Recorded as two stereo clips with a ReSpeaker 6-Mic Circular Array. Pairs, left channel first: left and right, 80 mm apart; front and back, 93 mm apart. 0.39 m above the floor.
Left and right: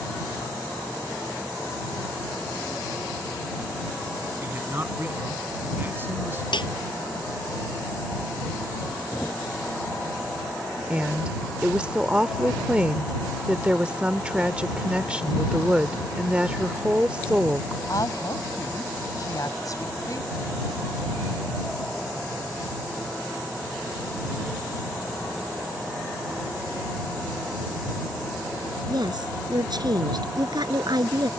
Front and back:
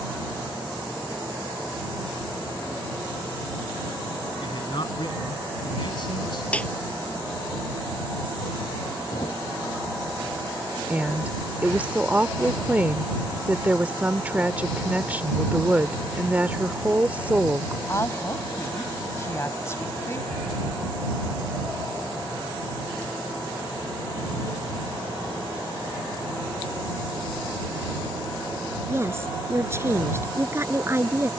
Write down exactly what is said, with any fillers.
Not blow. And it was so awfully plain that there was some tragic connection with the wood, and that her whole soul... I'll help you, she added sweetly. Yes, you're changed. You've got new ideas.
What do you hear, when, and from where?
4.4 s a man speaking: 30° right
6.5 s a snare drum: 75° left
9.1 s a thud: 25° left
10.9 s a woman speaking: 140° right
17.9 s a woman speaking: 55° left
28.9 s a woman speaking: 120° right